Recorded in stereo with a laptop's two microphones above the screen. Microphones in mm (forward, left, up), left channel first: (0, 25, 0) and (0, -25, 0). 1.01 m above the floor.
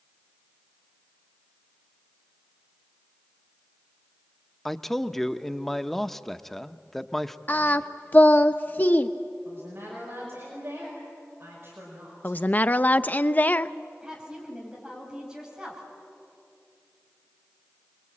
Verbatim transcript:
I told you in my last letter that my... Apple. Was the matter allowed to end there? I prefer not. Was the matter allowed to end there? Perhaps you can end the foul deeds yourself.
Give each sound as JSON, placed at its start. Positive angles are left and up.
{"t": 4.7, "sound": "a man speaking", "side_deg": 5, "distance_m": 0.8}
{"t": 7.5, "sound": "singing", "side_deg": 35, "distance_m": 0.9}
{"t": 9.4, "sound": "a woman speaking", "side_deg": -50, "distance_m": 5.0}
{"t": 12.2, "sound": "a woman speaking", "side_deg": 35, "distance_m": 0.7}
{"t": 14.0, "sound": "a woman speaking", "side_deg": -10, "distance_m": 5.5}